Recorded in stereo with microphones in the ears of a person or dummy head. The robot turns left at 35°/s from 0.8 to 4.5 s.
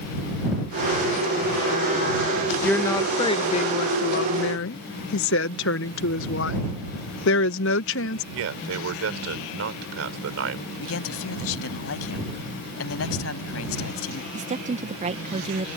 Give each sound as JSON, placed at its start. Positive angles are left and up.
{"t": 2.6, "sound": "a woman speaking", "azimuth_deg": 170}
{"t": 8.3, "sound": "a man speaking", "side_deg": -90}
{"t": 10.8, "sound": "a man speaking", "side_deg": 85}
{"t": 14.3, "sound": "a woman speaking", "side_deg": -30}